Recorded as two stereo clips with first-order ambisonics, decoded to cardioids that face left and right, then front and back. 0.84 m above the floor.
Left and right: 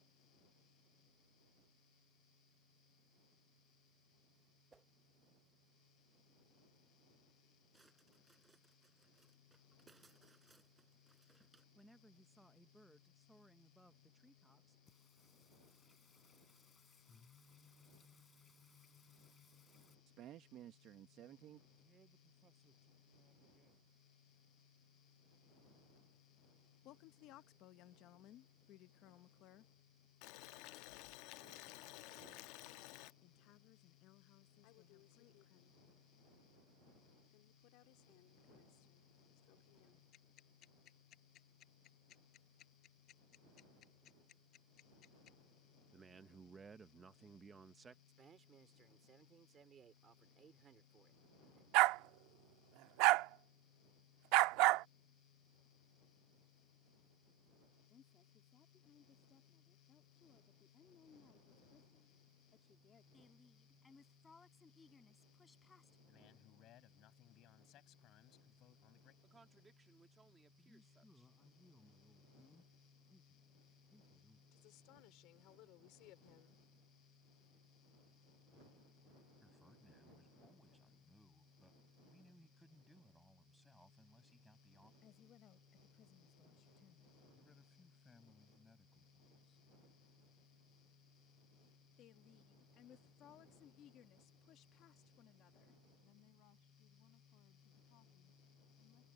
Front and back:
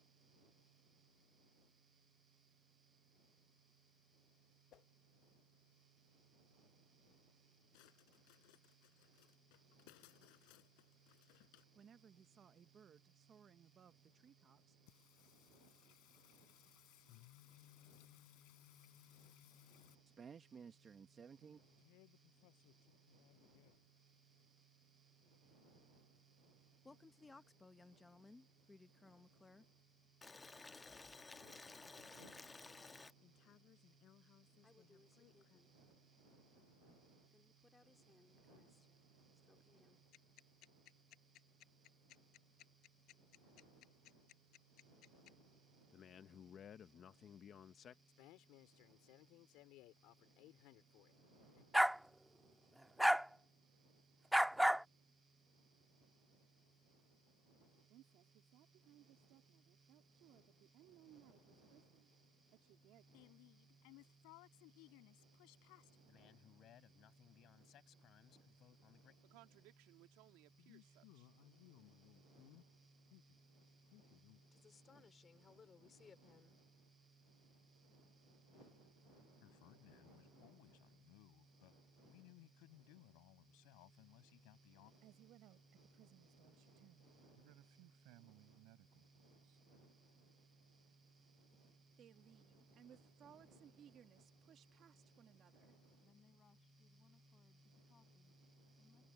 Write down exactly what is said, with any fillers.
Whenever he saw a bird soaring above the treetops, Spanish minister in seventeen... You're the professor to command again. Welcome to the Oxbow, young gentlemen, greeted Colonel McClure. In taverns and alehouses, I will do as great credit. Then he put out his hand and caressed her, stroking down. The man who read of nothing beyond sex. Spanish minister in seventeen seventy-eight offered eight hundred for it. Princess, who sat behind her stepmother, felt sure that the unknown knight was listening, but she dared not. They lead, and with frolicsome eagerness push past her. The man who read of nothing beyond sex crimes could vote on the great... A contradiction which only appears such. Sure, I will, my old friend. It's astonishing how little we see of him. And Ferdinand was always on the move, but we knew he couldn't do it all himself unless he got the offer. As he went out at the prisoner's door, she turned. He read a few family medical books. They lead, and with frolicsome eagerness push past one another. Then they rushed with one accord to the coffin, and left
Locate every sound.
4.7 s a whoosh: 15° right
7.7 s a drawer: 10° right
11.8 s a woman speaking: 175° left
14.9 s singing: 20° left
20.1 s a man speaking: 120° right
21.7 s a man speaking: 20° right
26.9 s a woman speaking: 75° left
30.2 s boiling: 75° left
33.2 s a woman speaking: 50° left
34.6 s a woman speaking: 75° left
40.1 s ticking: 40° left
45.9 s a man speaking: 25° right
48.1 s a man speaking: 25° right
51.7 s a dog barking: 90° right
57.9 s a woman speaking: 150° left
63.1 s a woman speaking: 15° left
66.1 s a man speaking: 50° left
69.2 s a woman speaking: 165° right
70.6 s a man speaking: 10° left
74.5 s a woman speaking: 65° left
79.4 s a man speaking: straight ahead
85.0 s a woman speaking: 140° left
87.4 s a man speaking: 165° left
92.0 s a woman speaking: 125° left
96.0 s a woman speaking: 65° left